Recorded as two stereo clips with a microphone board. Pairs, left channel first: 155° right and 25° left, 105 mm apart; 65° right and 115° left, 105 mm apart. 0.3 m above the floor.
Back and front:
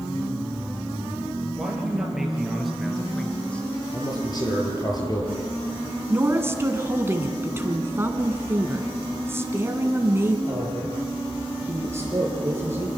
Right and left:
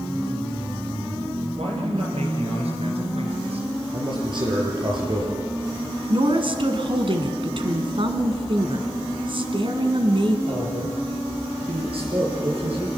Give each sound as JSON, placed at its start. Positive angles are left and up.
{"t": 1.6, "sound": "a man speaking", "azimuth_deg": 105, "distance_m": 6.0}
{"t": 3.9, "sound": "a man speaking", "azimuth_deg": 155, "distance_m": 7.0}
{"t": 6.1, "sound": "a woman speaking", "azimuth_deg": 85, "distance_m": 2.5}
{"t": 10.5, "sound": "a man speaking", "azimuth_deg": 90, "distance_m": 7.0}